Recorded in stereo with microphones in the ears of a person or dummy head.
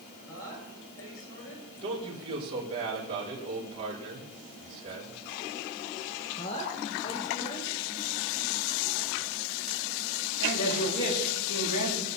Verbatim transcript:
Don't you feel so bad about it, old partner, he said. What? And as your wish being granted,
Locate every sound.
0.3 s a woman speaking: 70° left (ahead or behind), 7.5 m
1.8 s a man speaking: 25° right (ahead or behind), 5 m
6.4 s a woman speaking: 30° left (ahead or behind), 2 m
10.4 s a man speaking: 65° left (ahead or behind), 4 m